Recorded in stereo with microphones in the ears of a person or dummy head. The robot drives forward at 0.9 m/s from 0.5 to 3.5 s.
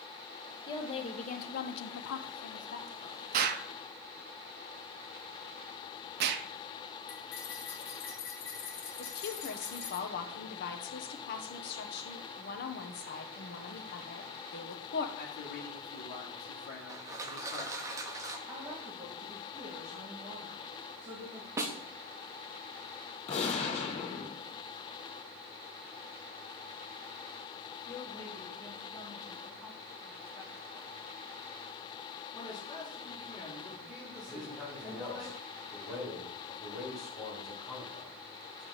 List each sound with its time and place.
0.7 s a woman speaking: 30° left (ahead or behind), 1.4 m
3.3 s an explosion: 45° right (ahead or behind), 0.7 m; by 6.5 s 55° right (ahead or behind), 0.6 m
7.1 s cutlery clinking: 50° left (ahead or behind), 1.9 m
9.0 s a woman speaking: 65° left (ahead or behind), 1.0 m
15.2 s a man speaking: 45° left (ahead or behind), 2.5 m
16.9 s crushing: 10° right (ahead or behind), 1.0 m
18.5 s a woman speaking: 25° right (ahead or behind), 1.7 m
21.6 s a snare drum: 20° right (ahead or behind), 0.8 m
23.3 s a gunshot: 40° left (ahead or behind), 1.5 m
27.9 s a woman speaking: 10° left (ahead or behind), 2 m
32.3 s a man speaking: 30° left (ahead or behind), 5 m
34.3 s a man speaking: centre (ahead or behind), 4 m